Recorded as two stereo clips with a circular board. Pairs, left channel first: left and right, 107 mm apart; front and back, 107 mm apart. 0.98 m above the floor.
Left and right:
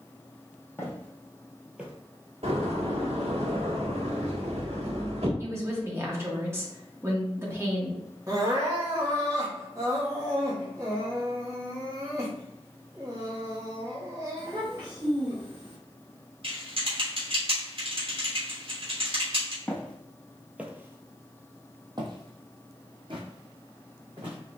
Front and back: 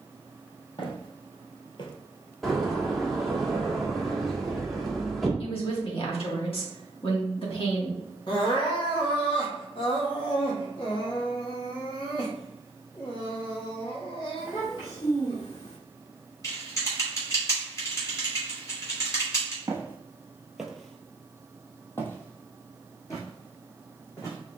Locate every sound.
0.8 s footsteps: 25° left, 1.8 m; by 1.9 s 20° right, 1.4 m
2.4 s a door slam: 90° right, 1.2 m
5.4 s a woman speaking: 25° right, 1.8 m
8.3 s crying: 35° right, 1.6 m
14.4 s a child speaking: 35° right, 1.9 m
16.4 s typing on a keyboard: 60° right, 2.5 m
19.7 s footsteps: 145° left, 1.1 m; by 24.4 s 55° right, 3 m